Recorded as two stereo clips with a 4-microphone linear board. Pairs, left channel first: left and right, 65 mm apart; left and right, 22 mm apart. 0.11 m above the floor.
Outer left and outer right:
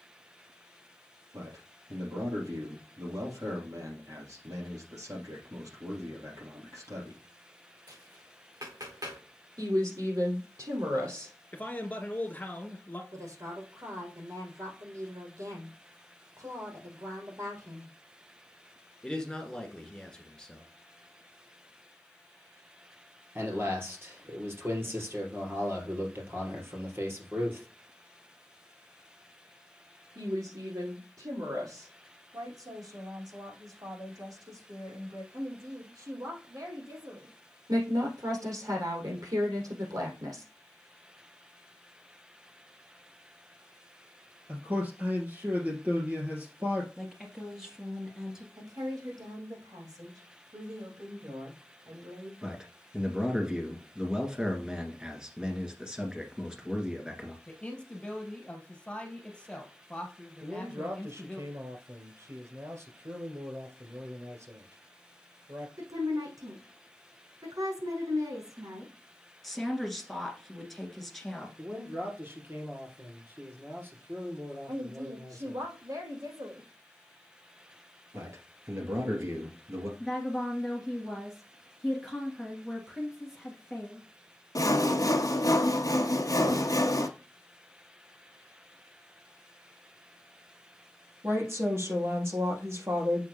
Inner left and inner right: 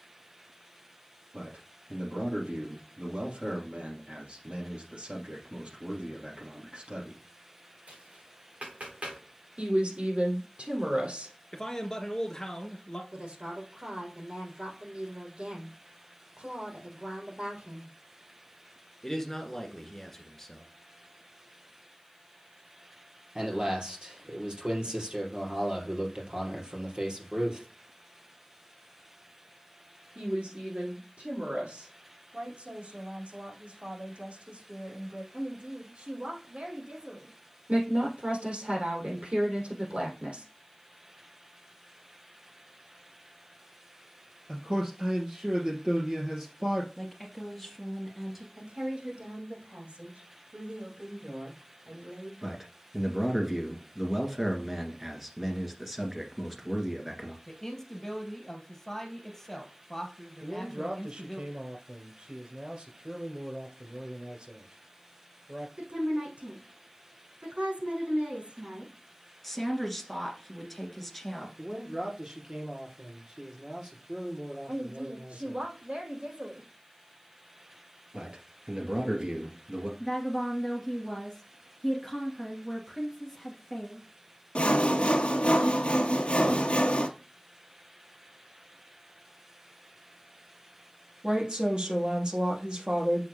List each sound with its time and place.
1.3 s a man speaking: 65° right (ahead or behind), 3 m
7.9 s tapping: 80° right, 4 m
9.6 s a woman speaking: 65° right (ahead or behind), 3.5 m
11.5 s a man speaking: 25° left (ahead or behind), 1.4 m
13.1 s a woman speaking: 55° right (ahead or behind), 3.5 m
19.0 s a man speaking: 10° left (ahead or behind), 1.6 m
23.4 s a man speaking: 40° right (ahead or behind), 3 m
30.1 s a woman speaking: 75° right (ahead or behind), 4 m
32.3 s a woman speaking: 75° right (ahead or behind), 6 m
35.3 s a woman speaking: 65° right (ahead or behind), 2.5 m
37.7 s a woman speaking: 70° right (ahead or behind), 4 m
44.5 s a man speaking: 30° right (ahead or behind), 2 m
47.0 s a woman speaking: 10° right (ahead or behind), 2.5 m
48.6 s a woman speaking: 70° right (ahead or behind), 5 m
52.4 s a man speaking: 10° right (ahead or behind), 1.8 m
57.5 s a man speaking: 15° left (ahead or behind), 2 m
60.4 s a man speaking: 45° right (ahead or behind), 2.0 m
65.8 s a woman speaking: 65° right (ahead or behind), 5 m
69.4 s a woman speaking: centre (ahead or behind), 1.9 m
71.6 s a man speaking: 35° right (ahead or behind), 2.5 m
74.7 s a woman speaking: 70° right (ahead or behind), 5.5 m
78.1 s a man speaking: 45° right (ahead or behind), 2 m
80.0 s a woman speaking: 5° right (ahead or behind), 1.8 m
84.5 s sawing: 60° left (ahead or behind), 0.9 m
91.2 s a woman speaking: 45° right (ahead or behind), 2.5 m